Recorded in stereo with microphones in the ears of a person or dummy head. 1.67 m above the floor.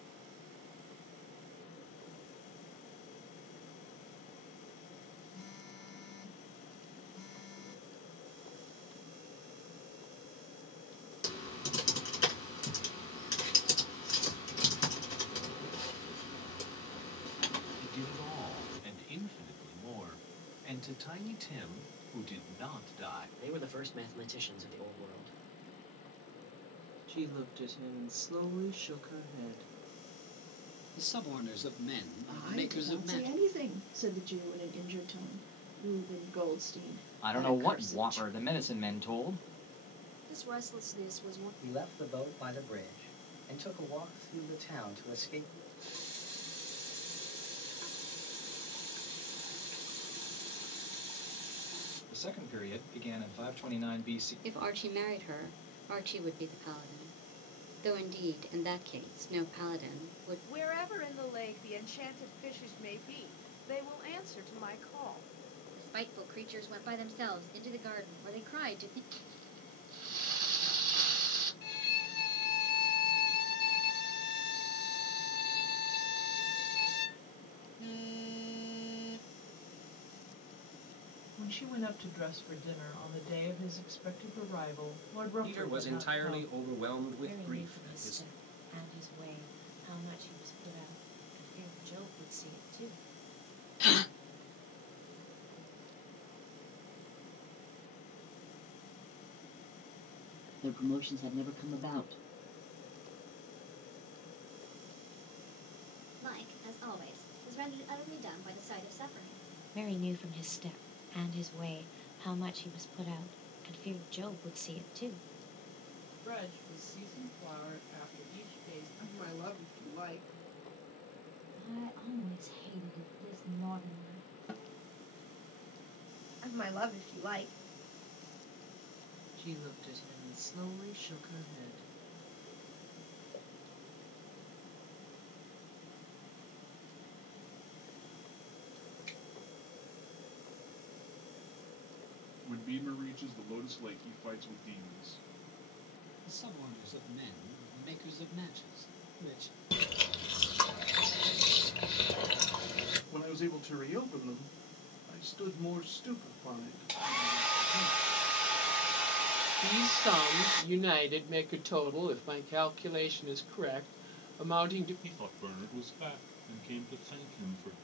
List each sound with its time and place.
5.3 s a phone buzzing: centre (ahead or behind), 1.5 m
11.2 s typing on a keyboard: 30° left (ahead or behind), 1.8 m
17.8 s a man speaking: centre (ahead or behind), 1.9 m
23.4 s a man speaking: 15° right (ahead or behind), 1.1 m
27.1 s a woman speaking: 85° right, 0.5 m
31.0 s a man speaking: 60° left (ahead or behind), 0.6 m
32.3 s a woman speaking: 50° right (ahead or behind), 0.6 m
37.2 s a man speaking: 10° left (ahead or behind), 0.6 m
40.3 s a woman speaking: 80° right, 0.5 m
41.6 s a man speaking: 10° left (ahead or behind), 1.7 m
45.5 s a running tap: 30° right (ahead or behind), 1.3 m
52.1 s a man speaking: 10° left (ahead or behind), 2.5 m
54.4 s a woman speaking: 55° right (ahead or behind), 0.6 m
60.5 s a woman speaking: 45° left (ahead or behind), 0.5 m
65.8 s a woman speaking: 45° right (ahead or behind), 0.5 m
69.1 s crumpling: 45° right (ahead or behind), 0.8 m
71.6 s a violin: 50° left (ahead or behind), 0.6 m
77.8 s a phone buzzing: 25° left (ahead or behind), 0.7 m
81.4 s a woman speaking: 15° left (ahead or behind), 2.5 m
85.4 s a man speaking: 65° right (ahead or behind), 0.8 m
87.2 s a woman speaking: 40° right (ahead or behind), 1.0 m
93.8 s a gasp: 70° left (ahead or behind), 0.5 m
100.6 s a man speaking: 25° left (ahead or behind), 2 m
106.2 s a woman speaking: 35° right (ahead or behind), 0.8 m
109.7 s a woman speaking: centre (ahead or behind), 0.6 m
116.2 s a woman speaking: 40° left (ahead or behind), 1.2 m
119.0 s a woman speaking: 30° left (ahead or behind), 1.7 m
121.6 s a woman speaking: 40° right (ahead or behind), 1.1 m
124.5 s a guitar: 10° left (ahead or behind), 0.6 m
126.4 s a woman speaking: 10° right (ahead or behind), 2 m
129.4 s a woman speaking: 40° right (ahead or behind), 1.1 m
133.3 s a pop: 70° left (ahead or behind), 0.6 m
139.1 s a finger snap: 15° right (ahead or behind), 3 m
142.4 s a man speaking: 20° right (ahead or behind), 2.5 m
146.2 s a man speaking: 15° right (ahead or behind), 0.7 m
149.7 s chewing: 25° left (ahead or behind), 0.5 m
153.1 s a man speaking: 25° left (ahead or behind), 1.0 m
156.9 s a hair dryer: 5° right (ahead or behind), 0.7 m
159.6 s a woman speaking: 20° right (ahead or behind), 0.6 m
165.0 s a man speaking: 30° right (ahead or behind), 1.3 m